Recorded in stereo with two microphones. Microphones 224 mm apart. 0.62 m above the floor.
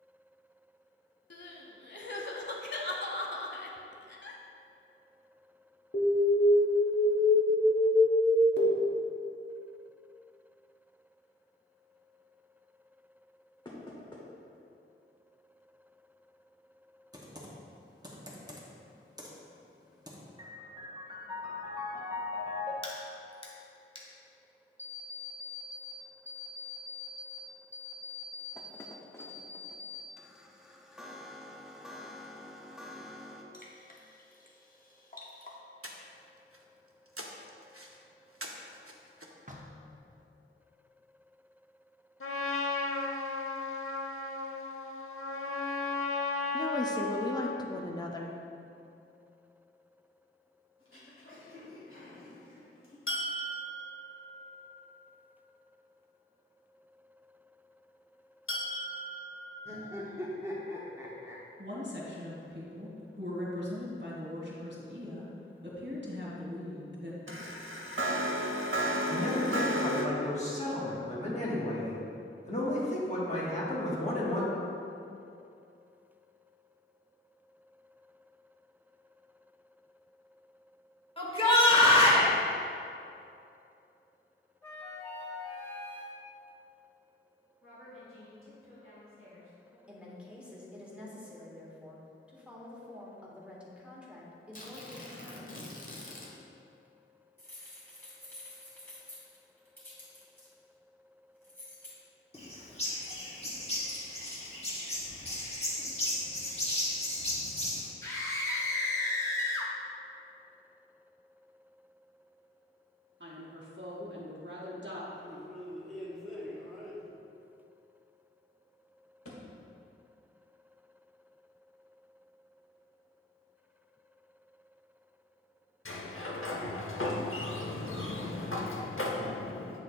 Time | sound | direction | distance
1.3 | crying | 55° left (ahead or behind) | 0.8 m
5.9 | an alarm | 50° left (ahead or behind) | 1.3 m
13.7 | knocking | 20° left (ahead or behind) | 1.3 m
17.1 | typing on a keyboard | 15° right (ahead or behind) | 1.0 m
20.4 | a piano | 20° right (ahead or behind) | 1.2 m
22.8 | a crack | 25° left (ahead or behind) | 1.1 m
24.8 | an alarm clock | 10° left (ahead or behind) | 0.6 m
30.2 | a chime | 5° right (ahead or behind) | 0.7 m
33.5 | dripping | 40° left (ahead or behind) | 0.9 m
35.8 | breathing | 75° right (ahead or behind) | 0.7 m
39.5 | knocking | 35° right (ahead or behind) | 0.6 m
42.2 | a trumpet | 70° left (ahead or behind) | 0.7 m
46.5 | a woman speaking | 20° left (ahead or behind) | 0.6 m
50.8 | throat clearing | 60° left (ahead or behind) | 2.0 m
53.1 | a bell | 65° left (ahead or behind) | 0.7 m
59.6 | laughter | 10° right (ahead or behind) | 1.1 m
61.6 | a woman speaking | 50° right (ahead or behind) | 1.9 m
67.3 | a chime | 60° right (ahead or behind) | 0.6 m
69.1 | a man speaking | 30° left (ahead or behind) | 1.5 m
81.2 | a shout | 25° left (ahead or behind) | 1.7 m
84.6 | a flute | 10° left (ahead or behind) | 0.7 m
87.6 | a woman speaking | 65° left (ahead or behind) | 2 m
89.9 | a woman speaking | 5° right (ahead or behind) | 1.5 m
94.5 | tearing paper | 35° left (ahead or behind) | 1.1 m
97.4 | keys jangling | 10° left (ahead or behind) | 2.5 m
102.3 | a bird | 25° left (ahead or behind) | 1.5 m
108.0 | a scream | 15° left (ahead or behind) | 1.3 m
113.2 | a woman speaking | 55° right (ahead or behind) | 1.0 m
115.1 | a man speaking | centre (ahead or behind) | 1.0 m
119.2 | a thud | 80° left | 1.2 m
125.8 | a sliding door | 65° left (ahead or behind) | 0.8 m